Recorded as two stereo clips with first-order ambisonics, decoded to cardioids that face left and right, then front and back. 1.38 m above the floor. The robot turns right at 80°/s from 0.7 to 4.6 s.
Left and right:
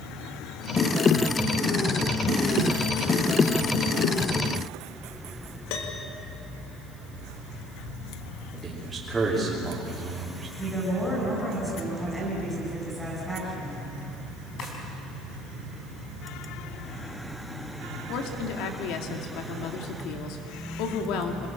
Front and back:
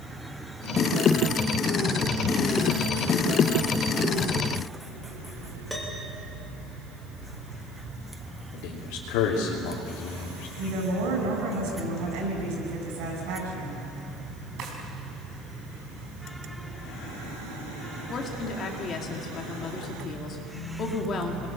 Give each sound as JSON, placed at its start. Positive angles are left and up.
{"t": 5.7, "sound": "a piano", "azimuth_deg": 90, "distance_m": 3.0}
{"t": 8.5, "sound": "a man speaking", "azimuth_deg": -10, "distance_m": 3.0}
{"t": 10.6, "sound": "a woman speaking", "azimuth_deg": 180, "distance_m": 9.0}
{"t": 14.6, "sound": "a drawer", "azimuth_deg": 135, "distance_m": 5.0}
{"t": 18.1, "sound": "a woman speaking", "azimuth_deg": 60, "distance_m": 2.5}